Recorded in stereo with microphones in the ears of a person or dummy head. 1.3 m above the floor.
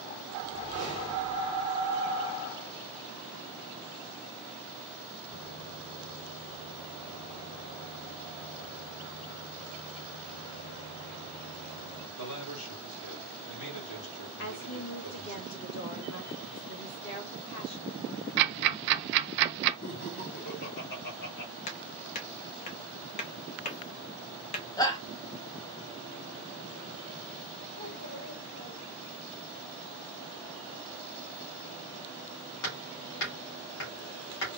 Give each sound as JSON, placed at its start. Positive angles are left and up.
{"t": 0.4, "sound": "a whoosh", "side_deg": 75, "distance_m": 2.5}
{"t": 5.3, "sound": "a microwave", "side_deg": 60, "distance_m": 1.4}
{"t": 12.2, "sound": "a man speaking", "side_deg": 60, "distance_m": 2.5}
{"t": 14.4, "sound": "a woman speaking", "side_deg": 55, "distance_m": 1.6}
{"t": 18.4, "sound": "ticking", "side_deg": -55, "distance_m": 0.6}
{"t": 19.8, "sound": "laughter", "side_deg": 60, "distance_m": 2.0}
{"t": 21.7, "sound": "hammering", "side_deg": 35, "distance_m": 0.7}
{"t": 24.8, "sound": "a shout", "side_deg": 20, "distance_m": 0.9}
{"t": 27.8, "sound": "a child speaking", "side_deg": 65, "distance_m": 2.0}
{"t": 32.6, "sound": "hammering", "side_deg": 75, "distance_m": 2.0}